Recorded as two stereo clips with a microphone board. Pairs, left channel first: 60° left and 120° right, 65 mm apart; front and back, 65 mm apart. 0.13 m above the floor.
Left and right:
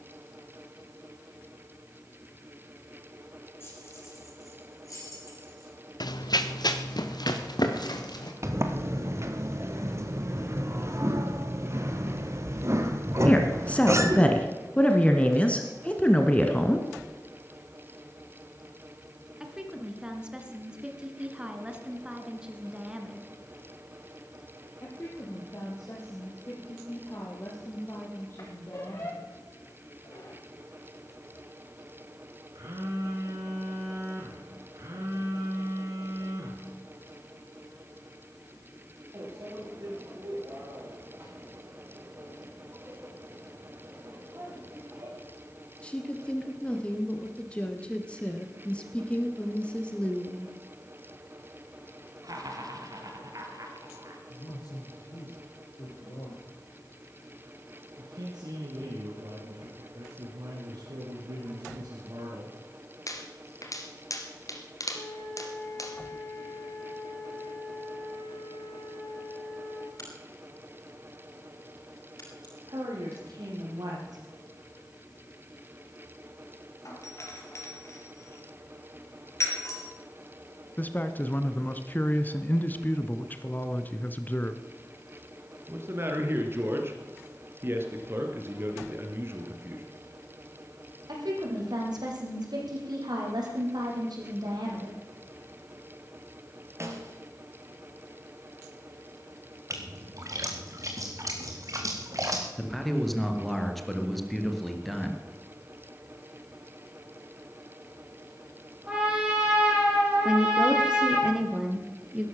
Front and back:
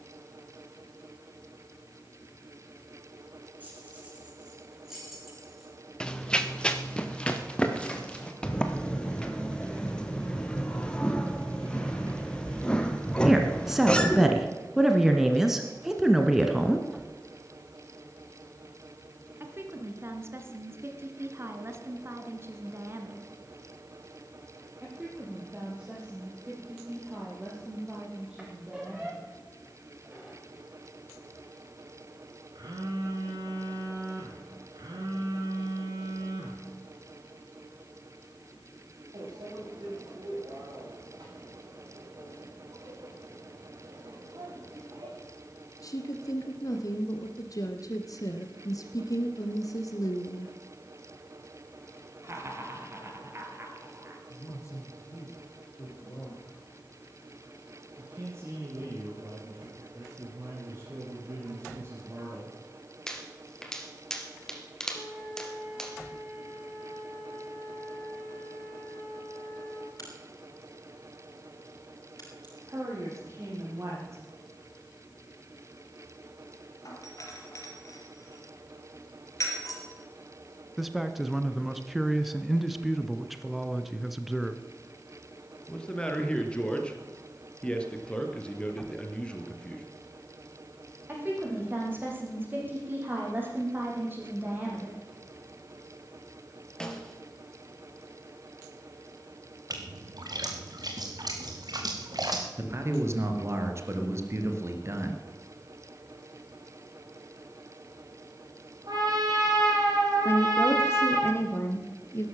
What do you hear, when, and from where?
3.6 s keys jangling: 115° left, 5.5 m; by 5.7 s 90° left, 7 m
6.0 s running footsteps: 80° left, 0.9 m; by 8.3 s 75° left, 3 m
8.4 s a sliding door: 75° right, 1.3 m
13.2 s a woman speaking: 100° left, 1.3 m
19.4 s a woman speaking: 170° left, 1.9 m
24.8 s a woman speaking: 105° left, 3 m
28.4 s a squeak: 95° left, 8 m
32.5 s a phone buzzing: 160° right, 3.5 m
39.1 s a microwave: 170° right, 7 m
45.8 s a woman speaking: 10° right, 2 m
52.2 s laughter: 135° right, 2.5 m
54.3 s a man speaking: 40° left, 4.5 m
58.0 s a man speaking: 130° right, 4 m
63.1 s a pop: 80° left, 2.5 m
64.9 s a flute: 105° left, 8 m
70.0 s a crack: 30° left, 7.5 m
72.7 s a woman speaking: 135° right, 5 m
76.8 s a doorbell: 25° left, 4 m
80.8 s a man speaking: 95° left, 1.2 m
85.7 s a man speaking: 70° right, 2.5 m
91.1 s a woman speaking: 120° right, 5.5 m
96.8 s a snare drum: 75° right, 2 m
99.7 s a splash: 160° right, 2.5 m
102.6 s a man speaking: 150° left, 2.5 m
108.9 s a trumpet: 165° left, 5 m
110.2 s a woman speaking: 45° right, 2.5 m